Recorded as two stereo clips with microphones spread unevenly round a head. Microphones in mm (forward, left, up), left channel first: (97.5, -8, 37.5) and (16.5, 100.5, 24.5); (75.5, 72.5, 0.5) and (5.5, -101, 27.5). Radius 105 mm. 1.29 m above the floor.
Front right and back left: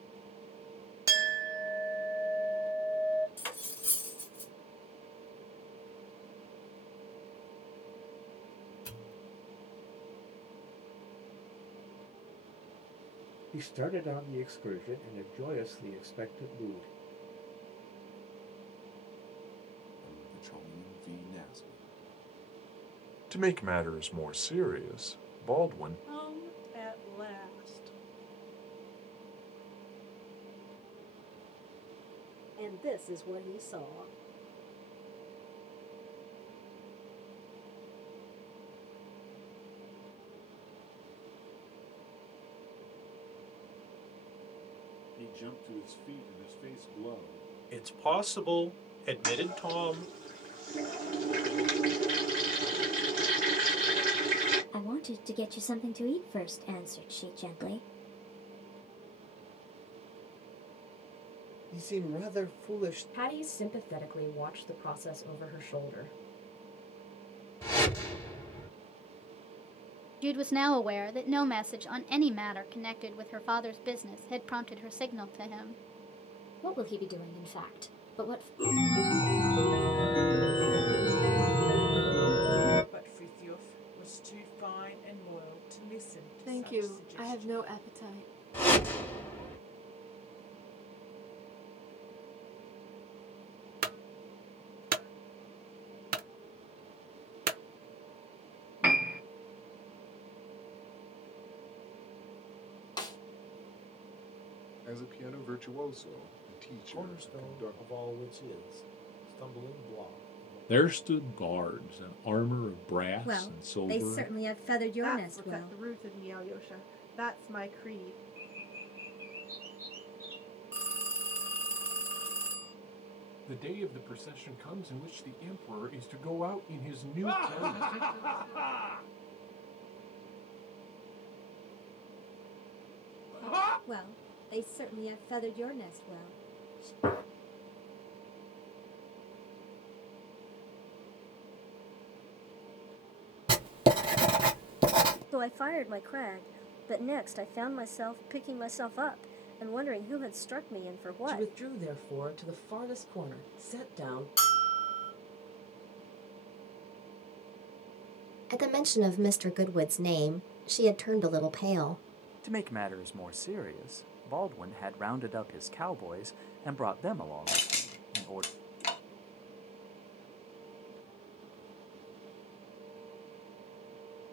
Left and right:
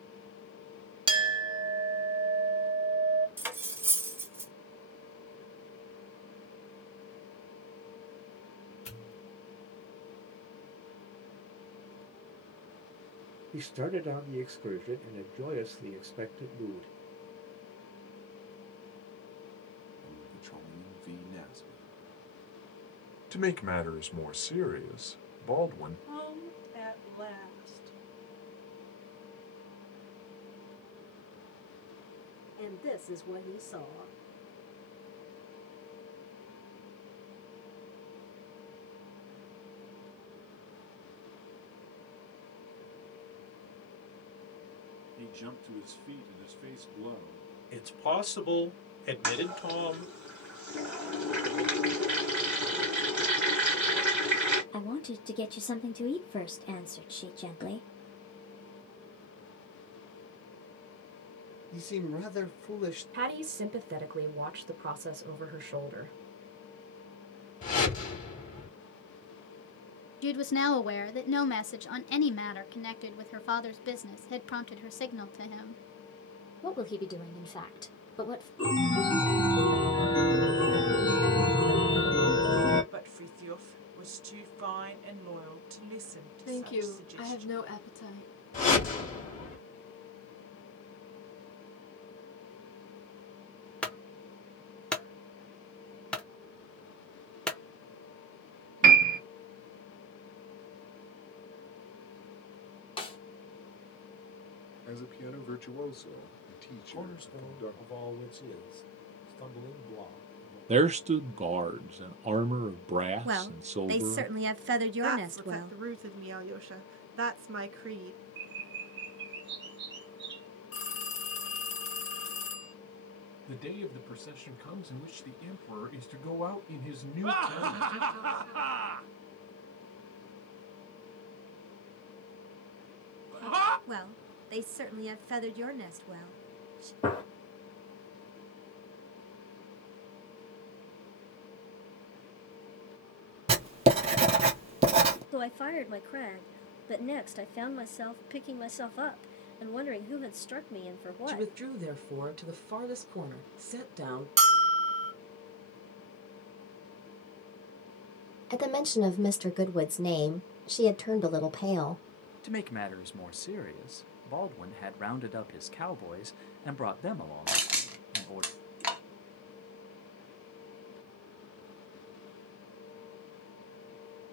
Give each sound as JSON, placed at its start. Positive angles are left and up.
{"t": 1.1, "sound": "a clink", "azimuth_deg": -160, "distance_m": 0.6}
{"t": 3.4, "sound": "cutlery clinking", "azimuth_deg": -85, "distance_m": 0.6}
{"t": 8.8, "sound": "a pop", "azimuth_deg": 10, "distance_m": 1.9}
{"t": 13.5, "sound": "a man speaking", "azimuth_deg": -175, "distance_m": 0.9}
{"t": 20.0, "sound": "a man speaking", "azimuth_deg": 5, "distance_m": 1.8}
{"t": 23.3, "sound": "a man speaking", "azimuth_deg": 45, "distance_m": 1.4}
{"t": 26.1, "sound": "a woman speaking", "azimuth_deg": 30, "distance_m": 1.9}
{"t": 32.6, "sound": "a woman speaking", "azimuth_deg": 70, "distance_m": 0.8}
{"t": 45.2, "sound": "a man speaking", "azimuth_deg": -130, "distance_m": 1.2}
{"t": 47.7, "sound": "a man speaking", "azimuth_deg": 35, "distance_m": 1.7}
{"t": 49.2, "sound": "a toilet flushing", "azimuth_deg": 170, "distance_m": 1.4}
{"t": 54.7, "sound": "a woman speaking", "azimuth_deg": 5, "distance_m": 1.1}
{"t": 61.7, "sound": "a man speaking", "azimuth_deg": 50, "distance_m": 2.5}
{"t": 63.1, "sound": "a woman speaking", "azimuth_deg": -80, "distance_m": 0.9}
{"t": 67.6, "sound": "a whoosh", "azimuth_deg": 15, "distance_m": 2.5}
{"t": 70.2, "sound": "a woman speaking", "azimuth_deg": 45, "distance_m": 0.7}
{"t": 76.6, "sound": "a woman speaking", "azimuth_deg": 0, "distance_m": 1.2}
{"t": 78.6, "sound": "a chime", "azimuth_deg": 0, "distance_m": 1.5}
{"t": 82.9, "sound": "a woman speaking", "azimuth_deg": -105, "distance_m": 1.1}
{"t": 86.5, "sound": "a woman speaking", "azimuth_deg": 55, "distance_m": 0.8}
{"t": 88.5, "sound": "a whoosh", "azimuth_deg": 20, "distance_m": 2.0}
{"t": 93.8, "sound": "a clunk", "azimuth_deg": 155, "distance_m": 0.5}
{"t": 98.8, "sound": "a piano", "azimuth_deg": -150, "distance_m": 0.8}
{"t": 103.0, "sound": "a snare drum", "azimuth_deg": 10, "distance_m": 1.3}
{"t": 104.8, "sound": "a man speaking", "azimuth_deg": 30, "distance_m": 1.5}
{"t": 106.9, "sound": "a man speaking", "azimuth_deg": 5, "distance_m": 1.8}
{"t": 110.7, "sound": "a man speaking", "azimuth_deg": -55, "distance_m": 0.5}
{"t": 113.2, "sound": "a woman speaking", "azimuth_deg": -95, "distance_m": 0.7}
{"t": 115.0, "sound": "a woman speaking", "azimuth_deg": -150, "distance_m": 0.6}
{"t": 118.3, "sound": "a bird", "azimuth_deg": -150, "distance_m": 1.1}
{"t": 120.7, "sound": "a phone ringing", "azimuth_deg": 50, "distance_m": 2.0}
{"t": 123.5, "sound": "a man speaking", "azimuth_deg": 50, "distance_m": 1.8}
{"t": 127.2, "sound": "laughter", "azimuth_deg": -120, "distance_m": 0.8}
{"t": 133.9, "sound": "a woman speaking", "azimuth_deg": -115, "distance_m": 0.8}
{"t": 137.0, "sound": "a gunshot", "azimuth_deg": 0, "distance_m": 1.4}
{"t": 143.5, "sound": "writing", "azimuth_deg": -175, "distance_m": 0.6}
{"t": 145.3, "sound": "a woman speaking", "azimuth_deg": 70, "distance_m": 0.6}
{"t": 151.3, "sound": "a woman speaking", "azimuth_deg": -160, "distance_m": 1.1}
{"t": 154.4, "sound": "a bell", "azimuth_deg": -85, "distance_m": 0.9}
{"t": 158.5, "sound": "a woman speaking", "azimuth_deg": 140, "distance_m": 0.7}
{"t": 162.4, "sound": "a man speaking", "azimuth_deg": 60, "distance_m": 0.6}
{"t": 167.5, "sound": "crushing", "azimuth_deg": -40, "distance_m": 1.3}